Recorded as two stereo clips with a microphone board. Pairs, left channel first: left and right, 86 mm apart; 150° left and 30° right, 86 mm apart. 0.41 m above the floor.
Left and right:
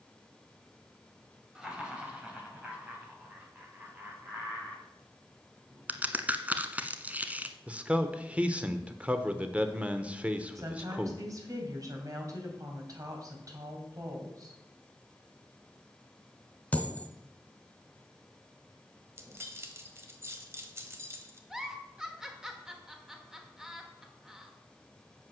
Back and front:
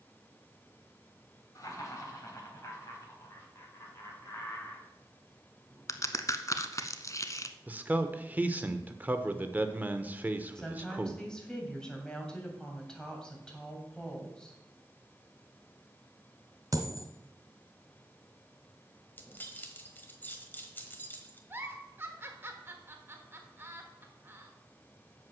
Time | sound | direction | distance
1.6 | laughter | 170° right | 2.5 m
5.9 | a crack | 160° right | 0.7 m
7.7 | a man speaking | 45° right | 0.8 m
10.6 | a woman speaking | 130° right | 2.5 m
16.7 | a dropped coin | 15° left | 1.2 m
19.2 | keys jangling | 145° right | 1.4 m
21.5 | a giggle | 15° right | 1.3 m